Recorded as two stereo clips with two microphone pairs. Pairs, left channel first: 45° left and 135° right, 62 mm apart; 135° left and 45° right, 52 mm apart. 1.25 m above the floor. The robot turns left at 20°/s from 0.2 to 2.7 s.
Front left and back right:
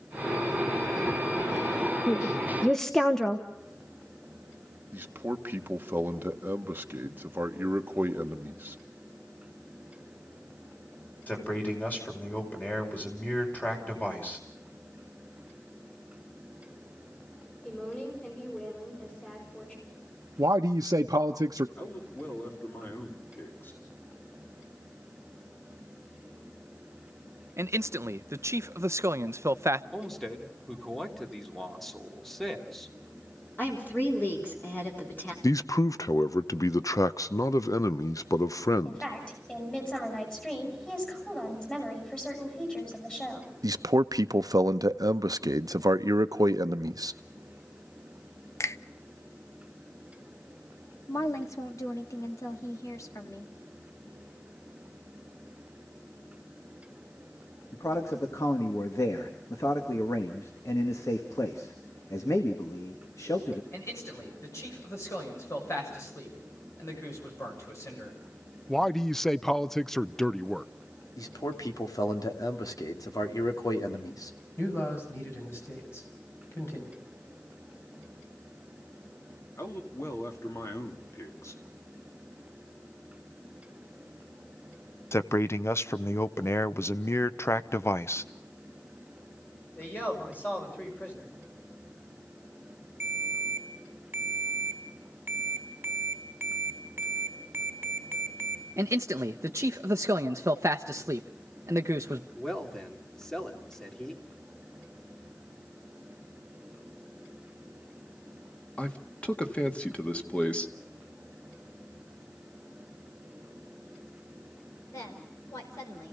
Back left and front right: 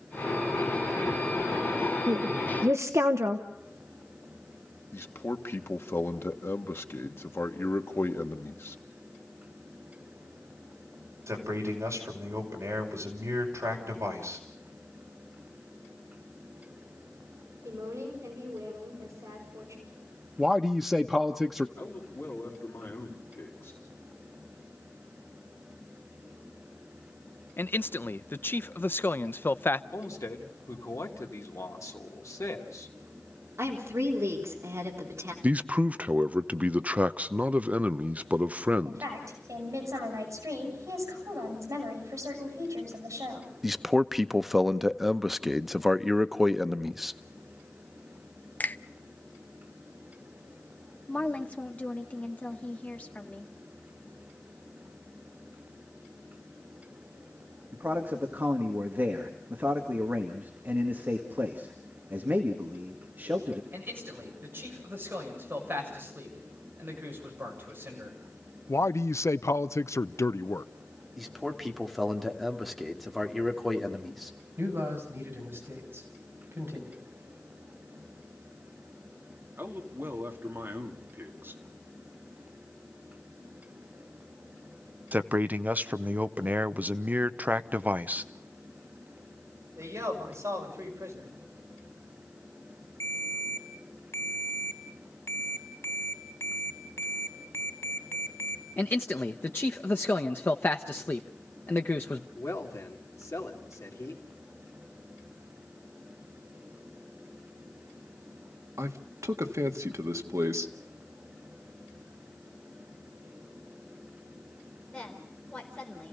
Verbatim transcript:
This scoundrel. These poor people fell into ambuscades of our Iroquois enemies. Separating us from the open air was a mere tract of ice. Bemoaning and bewailing the sad fortune. Why do you say politics are... I look well after my own takes. And instantly, the chief of the scullions fell fast. Olmsted, who collected these lost souls, says, I am three leagues ahead of the battalion. These proved, however, to be the tracks not of enemies, but of friends. In fact, in Midsummer Night's Dream, he has called on his memory for certain features of the show. These poor people fell into ambuscades of our Iroquois enemies. Marlanx won't do anything until he hears from me. The products of the colony were there, methodically arranged, and in a safe place, as may be believed, sheltered. And instantly, the chief of the scullions fell fast asleep, and the goose was burnt to a cinder. Why do you say politics are dirty work? These poor people fell into ambuscades of our Iroquois enemies. New laws needed in the States. Continue. I look well after my own pigs. Separating us from the open air was a mere tract of ice. They yelled when they saw the three prisoners. And instantly, the chief of the scullions fell fast asleep, and the goose was... Well then, sell it, said he. I've took a fancy to this place. Then, quite suddenly,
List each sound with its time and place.
2.1 s a woman speaking: 25° right, 1.1 m; by 3.5 s 40° right, 1.1 m
4.9 s a man speaking: 170° left, 1.5 m
11.3 s a man speaking: 20° right, 5.5 m
17.6 s a woman speaking: 25° right, 6.5 m
20.4 s a man speaking: 135° right, 0.8 m
21.8 s a man speaking: 95° left, 4 m
27.6 s a man speaking: 175° right, 0.6 m
29.9 s a man speaking: 130° left, 2.5 m
33.6 s a woman speaking: 15° right, 4 m
35.4 s a man speaking: 20° left, 0.8 m
38.9 s a woman speaking: 30° right, 8.5 m
43.6 s a man speaking: 130° right, 0.7 m
48.6 s a finger snap: 80° left, 0.6 m
51.1 s a woman speaking: 75° left, 2.0 m
57.7 s a man speaking: 10° left, 1.9 m
63.7 s a man speaking: 5° left, 7.5 m
68.7 s a man speaking: 125° left, 0.6 m
71.2 s a man speaking: 50° left, 2.5 m
74.6 s a man speaking: straight ahead, 6.5 m
79.6 s a man speaking: 5° left, 2.5 m
85.1 s a man speaking: 10° left, 0.8 m
89.8 s a man speaking: 15° right, 6 m
93.0 s a ringtone: 170° left, 3 m
98.8 s a man speaking: straight behind, 0.8 m
102.3 s a man speaking: 120° left, 3 m
108.8 s a man speaking: 25° right, 1.7 m
114.9 s a woman speaking: 65° left, 4.5 m